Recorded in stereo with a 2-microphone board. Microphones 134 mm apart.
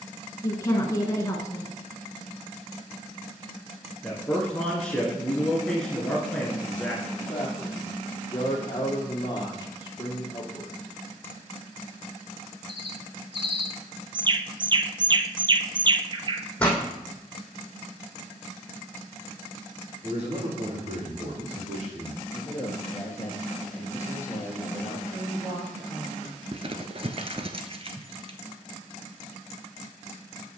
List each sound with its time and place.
0.4 s a woman speaking: 25° left (ahead or behind), 1.4 m
4.0 s a man speaking: 5° left (ahead or behind), 1.6 m
7.3 s a man speaking: 30° left (ahead or behind), 2.5 m
12.7 s a bird: 35° right (ahead or behind), 0.5 m
16.6 s a pop: 10° left (ahead or behind), 2.5 m
20.0 s a man speaking: 50° right (ahead or behind), 4.5 m
22.2 s a man speaking: 20° left (ahead or behind), 2.5 m
25.1 s a woman speaking: 5° left (ahead or behind), 1.8 m
26.5 s crumpling: 45° right (ahead or behind), 0.8 m